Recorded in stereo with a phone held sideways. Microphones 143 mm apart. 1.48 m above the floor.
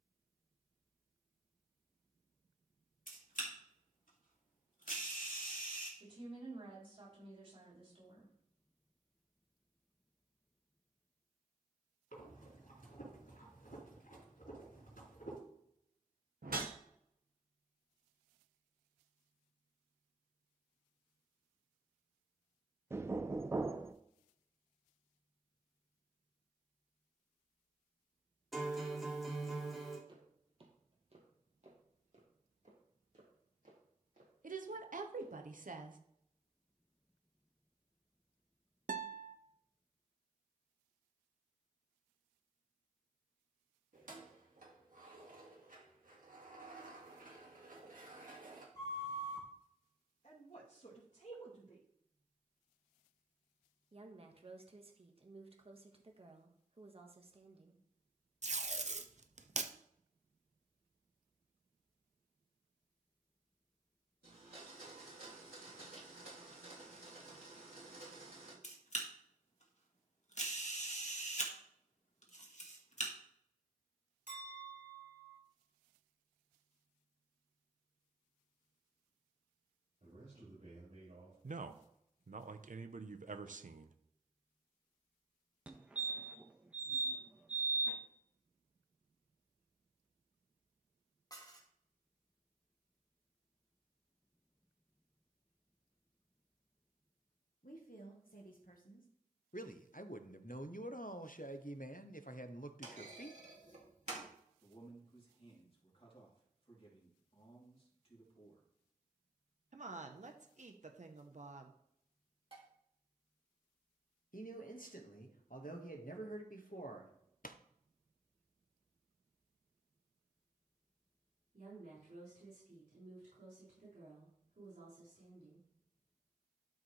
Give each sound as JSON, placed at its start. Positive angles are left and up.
{"t": 3.1, "sound": "a camera shutter", "side_deg": 70, "distance_m": 2.0}
{"t": 6.0, "sound": "a woman speaking", "side_deg": -45, "distance_m": 4.5}
{"t": 12.1, "sound": "breathing", "side_deg": 70, "distance_m": 3.5}
{"t": 16.4, "sound": "a whoosh", "side_deg": -85, "distance_m": 1.0}
{"t": 22.9, "sound": "knocking", "side_deg": -20, "distance_m": 0.5}
{"t": 28.5, "sound": "a guitar", "side_deg": 0, "distance_m": 1.6}
{"t": 30.1, "sound": "footsteps", "side_deg": -35, "distance_m": 2.0}
{"t": 34.4, "sound": "a woman speaking", "side_deg": -65, "distance_m": 0.8}
{"t": 38.9, "sound": "a guitar", "side_deg": -65, "distance_m": 0.5}
{"t": 43.9, "sound": "keys jangling", "side_deg": -70, "distance_m": 1.8}
{"t": 48.8, "sound": "a flute", "side_deg": 25, "distance_m": 2.0}
{"t": 50.2, "sound": "a woman speaking", "side_deg": 60, "distance_m": 2.5}
{"t": 53.9, "sound": "a woman speaking", "side_deg": -40, "distance_m": 1.3}
{"t": 58.4, "sound": "tape being pulled", "side_deg": -55, "distance_m": 0.6}
{"t": 64.2, "sound": "a blender", "side_deg": -85, "distance_m": 3.0}
{"t": 68.6, "sound": "a camera shutter", "side_deg": 55, "distance_m": 1.5}
{"t": 74.3, "sound": "a clink", "side_deg": -70, "distance_m": 4.0}
{"t": 80.0, "sound": "a man speaking", "side_deg": -55, "distance_m": 5.0}
{"t": 81.4, "sound": "a man speaking", "side_deg": -65, "distance_m": 0.6}
{"t": 85.7, "sound": "a fire alarm", "side_deg": -5, "distance_m": 0.9}
{"t": 91.3, "sound": "dishes clattering", "side_deg": 25, "distance_m": 1.2}
{"t": 97.6, "sound": "a woman speaking", "side_deg": 80, "distance_m": 1.2}
{"t": 99.5, "sound": "a man speaking", "side_deg": 70, "distance_m": 0.6}
{"t": 102.8, "sound": "a clunk", "side_deg": -55, "distance_m": 2.0}
{"t": 104.6, "sound": "a man speaking", "side_deg": 40, "distance_m": 3.0}
{"t": 109.7, "sound": "a woman speaking", "side_deg": -60, "distance_m": 0.8}
{"t": 112.5, "sound": "dishes clattering", "side_deg": -40, "distance_m": 1.7}
{"t": 114.3, "sound": "a man speaking", "side_deg": 70, "distance_m": 1.3}
{"t": 117.4, "sound": "a pop", "side_deg": 80, "distance_m": 0.5}
{"t": 121.5, "sound": "a woman speaking", "side_deg": -80, "distance_m": 4.5}